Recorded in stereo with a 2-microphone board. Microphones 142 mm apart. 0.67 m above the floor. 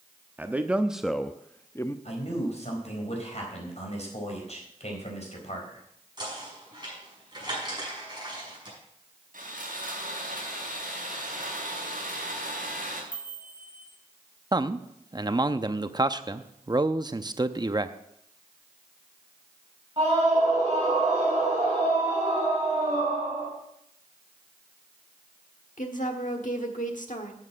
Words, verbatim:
Had they done so, it I knew something would happen on this voyage, came from Mister Parker. Some, and among them Lukashka, rose and stood erect. Genzaburô gave a great start.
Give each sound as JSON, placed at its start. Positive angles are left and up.
{"t": 0.4, "sound": "a man speaking", "side_deg": -15, "distance_m": 0.8}
{"t": 2.0, "sound": "a man speaking", "side_deg": 50, "distance_m": 4.0}
{"t": 6.2, "sound": "knocking", "side_deg": -30, "distance_m": 6.0}
{"t": 9.3, "sound": "sawing", "side_deg": -75, "distance_m": 5.0}
{"t": 13.1, "sound": "a chime", "side_deg": -5, "distance_m": 4.5}
{"t": 14.5, "sound": "a man speaking", "side_deg": -30, "distance_m": 0.6}
{"t": 20.0, "sound": "a scream", "side_deg": -35, "distance_m": 4.5}
{"t": 25.8, "sound": "a woman speaking", "side_deg": 65, "distance_m": 1.3}